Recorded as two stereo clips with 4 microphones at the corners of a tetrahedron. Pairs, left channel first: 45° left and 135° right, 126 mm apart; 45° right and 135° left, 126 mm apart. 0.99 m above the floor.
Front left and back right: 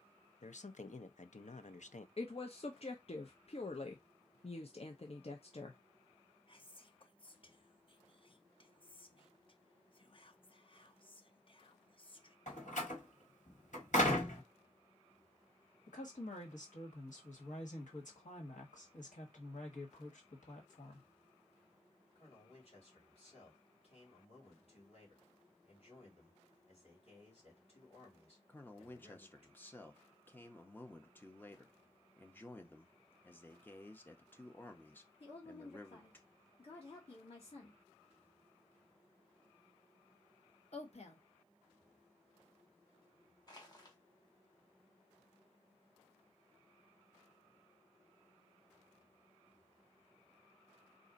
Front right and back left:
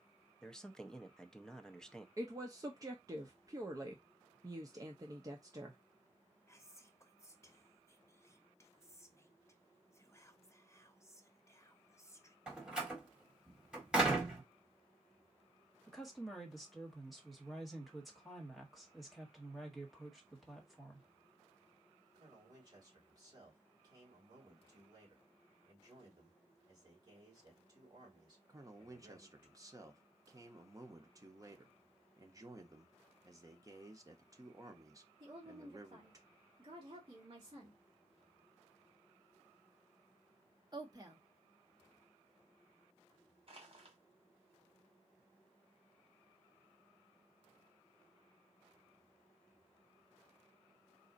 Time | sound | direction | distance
0.4 | a man speaking | 40° left | 0.6 m
2.2 | a woman speaking | 80° left | 0.7 m
6.5 | whispering | 15° left | 0.7 m
12.5 | a door slam | 55° left | 1.8 m
15.9 | a woman speaking | 45° left | 1.6 m
22.1 | a man speaking | 80° left | 3 m
28.5 | a man speaking | 105° left | 0.7 m
35.2 | a woman speaking | 85° left | 1.8 m
40.7 | a woman speaking | 75° left | 1.2 m
43.5 | crushing | 100° left | 1.7 m